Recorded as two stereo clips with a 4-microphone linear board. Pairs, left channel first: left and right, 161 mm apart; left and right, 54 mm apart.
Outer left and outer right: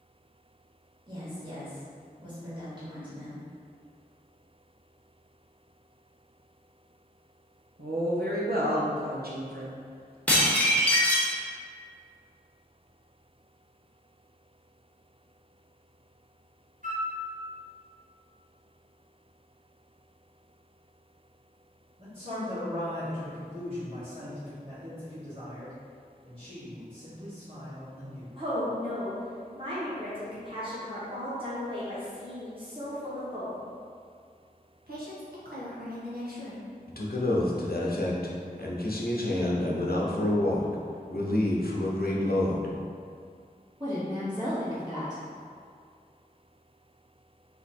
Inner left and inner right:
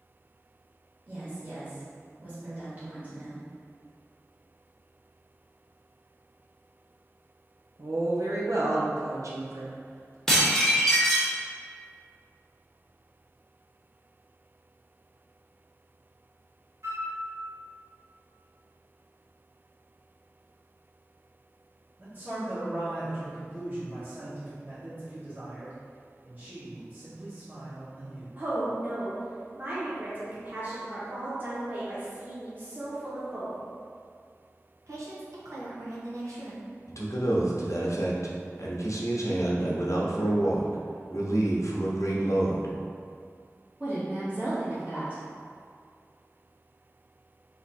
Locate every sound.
1.1 s a woman speaking: 30° right (ahead or behind), 1.6 m
7.8 s a woman speaking: 75° right (ahead or behind), 1.0 m
10.3 s dishes clattering: 10° left (ahead or behind), 1.0 m
16.8 s a flute: 55° right (ahead or behind), 0.8 m
22.0 s a man speaking: 45° right (ahead or behind), 1.5 m
28.4 s a woman speaking: 35° right (ahead or behind), 1.1 m
34.9 s a woman speaking: 75° right (ahead or behind), 1.2 m
36.9 s a man speaking: 75° left (ahead or behind), 0.8 m
43.8 s a woman speaking: 25° right (ahead or behind), 1.2 m